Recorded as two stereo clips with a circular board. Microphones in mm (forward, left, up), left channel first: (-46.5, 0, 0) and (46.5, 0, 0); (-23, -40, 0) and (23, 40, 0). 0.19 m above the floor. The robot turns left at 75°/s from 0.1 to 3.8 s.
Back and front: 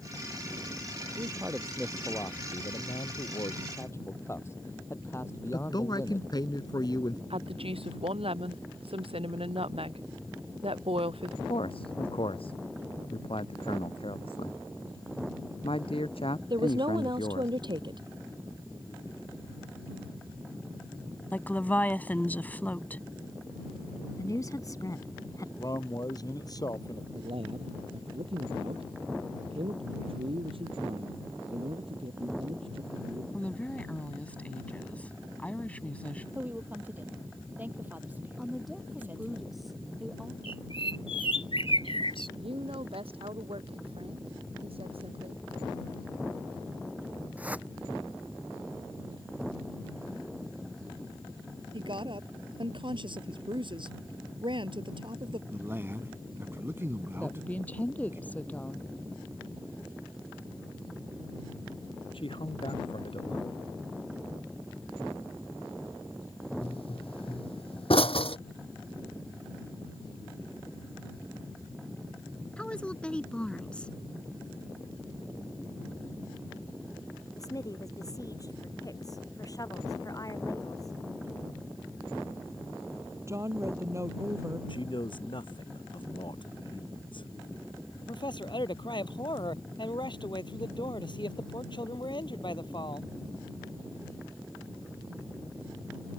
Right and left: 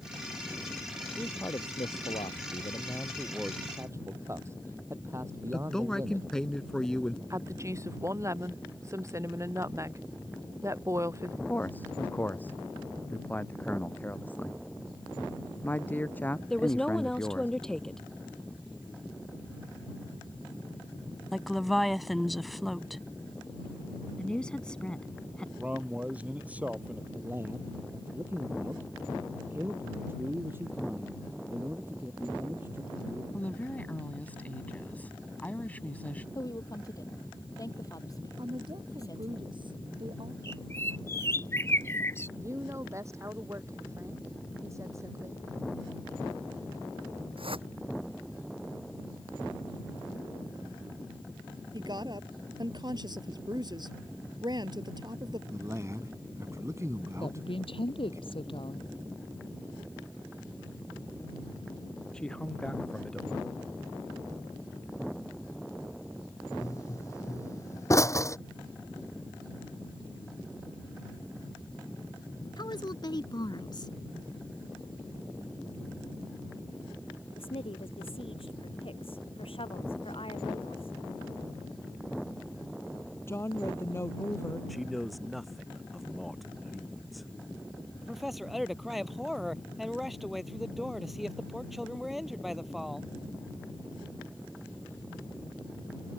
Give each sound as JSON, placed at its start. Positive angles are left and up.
{"t": 1.1, "sound": "a man speaking", "azimuth_deg": -40}
{"t": 5.5, "sound": "a man speaking", "azimuth_deg": 160}
{"t": 7.3, "sound": "a woman speaking", "azimuth_deg": 5}
{"t": 11.5, "sound": "a man speaking", "azimuth_deg": 170}
{"t": 16.5, "sound": "a woman speaking", "azimuth_deg": -35}
{"t": 21.3, "sound": "a woman speaking", "azimuth_deg": 150}
{"t": 24.2, "sound": "a woman speaking", "azimuth_deg": 165}
{"t": 25.6, "sound": "a man speaking", "azimuth_deg": 135}
{"t": 27.1, "sound": "a man speaking", "azimuth_deg": -5}
{"t": 33.3, "sound": "a woman speaking", "azimuth_deg": -145}
{"t": 36.4, "sound": "a woman speaking", "azimuth_deg": -70}
{"t": 38.4, "sound": "a woman speaking", "azimuth_deg": 90}
{"t": 40.4, "sound": "a bird", "azimuth_deg": 180}
{"t": 42.4, "sound": "a woman speaking", "azimuth_deg": 5}
{"t": 47.4, "sound": "a whoosh", "azimuth_deg": 75}
{"t": 51.7, "sound": "a woman speaking", "azimuth_deg": 25}
{"t": 55.5, "sound": "a man speaking", "azimuth_deg": 45}
{"t": 57.2, "sound": "a woman speaking", "azimuth_deg": -105}
{"t": 62.1, "sound": "a man speaking", "azimuth_deg": 160}
{"t": 66.6, "sound": "a pop", "azimuth_deg": -175}
{"t": 72.6, "sound": "a woman speaking", "azimuth_deg": -105}
{"t": 77.4, "sound": "a woman speaking", "azimuth_deg": -130}
{"t": 83.3, "sound": "a woman speaking", "azimuth_deg": -60}
{"t": 84.7, "sound": "a man speaking", "azimuth_deg": 150}
{"t": 88.0, "sound": "a man speaking", "azimuth_deg": 150}